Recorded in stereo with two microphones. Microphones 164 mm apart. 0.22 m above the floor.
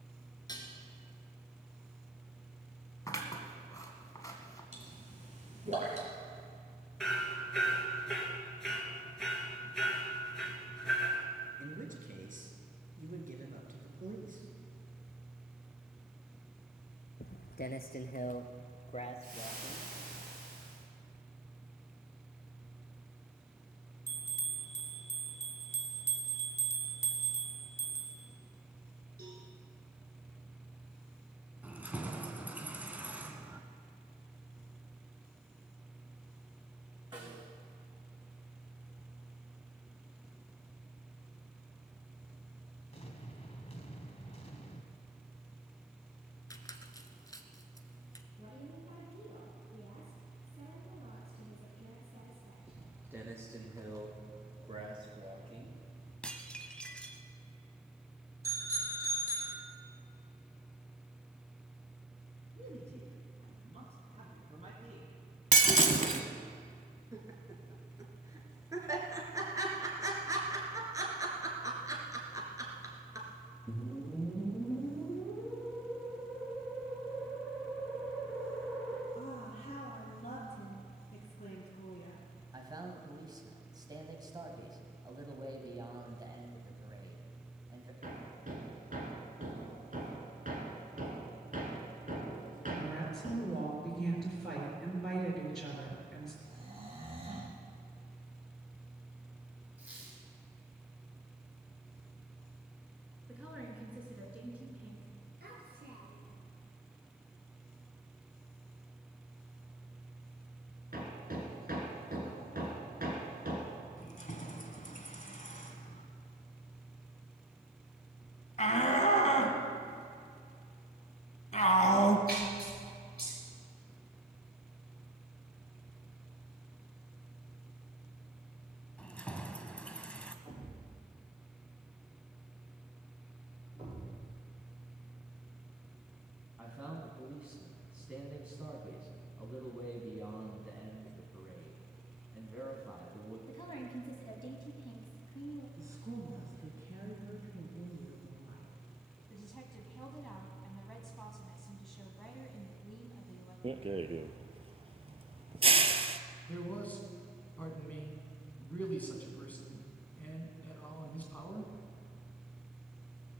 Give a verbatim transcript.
In which case, you would give him up to the police. Denniston Hill, grass walking. Denniston Hill, grass walking. Really, dear, I must have it for my baby. Standing stargazing, a little way beyond the end of the parade. And for the rats on the wall began to fight and bite at each other. And the coloring consisted of dainty pink. Found the policeman standing stargazing a little way beyond the end of the parade, and verified the wood. The coloring consisted of dainty pinks, creamy. The schoolmaster carried her painting with the light. The detective held it out, and the red spots on it seemed to show brighter in the gleam of the electric. Okay, here. There was, pardon me, really such a person, and at all in his power?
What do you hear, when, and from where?
0.5 s dishes clattering: 25° left (ahead or behind), 1.9 m
3.1 s scissors: 20° left (ahead or behind), 1.6 m
4.7 s a pop: 45° right (ahead or behind), 3 m
7.0 s hammering: 5° left (ahead or behind), 2 m
11.6 s a man speaking: 55° right (ahead or behind), 2.5 m
17.2 s footsteps: 75° left (ahead or behind), 0.7 m; by 20.2 s 30° left (ahead or behind), 2.0 m
19.2 s frying: 55° right (ahead or behind), 4 m
24.1 s a bell: 15° left (ahead or behind), 1.8 m
29.2 s a cowbell: 60° right (ahead or behind), 6 m
31.6 s keys jangling: 10° right (ahead or behind), 1.2 m
37.1 s a snare drum: 25° right (ahead or behind), 4.5 m
42.9 s an explosion: 40° left (ahead or behind), 1.6 m
46.5 s a squeak: 20° left (ahead or behind), 0.9 m
48.4 s a woman speaking: 40° right (ahead or behind), 2.5 m
52.7 s footsteps: 5° right (ahead or behind), 2.5 m; by 56.1 s 35° right (ahead or behind), 3.5 m
56.2 s dishes clattering: 5° left (ahead or behind), 1.1 m
58.4 s a bicycle bell: 20° right (ahead or behind), 4.5 m
62.5 s a man speaking: 45° right (ahead or behind), 2.5 m
65.5 s breaking glass: 45° right (ahead or behind), 1.1 m
67.1 s laughter: 20° right (ahead or behind), 3 m
73.7 s a whoosh: 10° left (ahead or behind), 3.5 m
79.2 s a woman speaking: 50° left (ahead or behind), 2.5 m
82.5 s a man speaking: 25° right (ahead or behind), 1.6 m
88.0 s hammering: 55° right (ahead or behind), 2.5 m
92.7 s a woman speaking: 5° right (ahead or behind), 4 m
96.4 s snoring: 35° right (ahead or behind), 2.5 m
99.8 s a squeak: 10° right (ahead or behind), 4.5 m
103.3 s a woman speaking: 10° right (ahead or behind), 3.5 m
105.4 s a child speaking: 75° right (ahead or behind), 3.5 m
110.9 s hammering: 65° right (ahead or behind), 2.5 m
114.0 s keys jangling: 50° left (ahead or behind), 1.4 m
118.6 s a shout: 45° left (ahead or behind), 1.6 m
122.3 s a splash: 65° right (ahead or behind), 7 m
129.0 s keys jangling: 10° left (ahead or behind), 0.9 m
130.4 s a thud: 35° right (ahead or behind), 4 m
136.6 s a man speaking: 10° right (ahead or behind), 1.7 m
143.5 s a woman speaking: 30° left (ahead or behind), 1.3 m
145.8 s a woman speaking: 20° right (ahead or behind), 2.5 m
149.3 s a woman speaking: 5° left (ahead or behind), 1.3 m
153.6 s a rattle: 35° right (ahead or behind), 0.7 m
156.5 s a man speaking: 10° left (ahead or behind), 2.5 m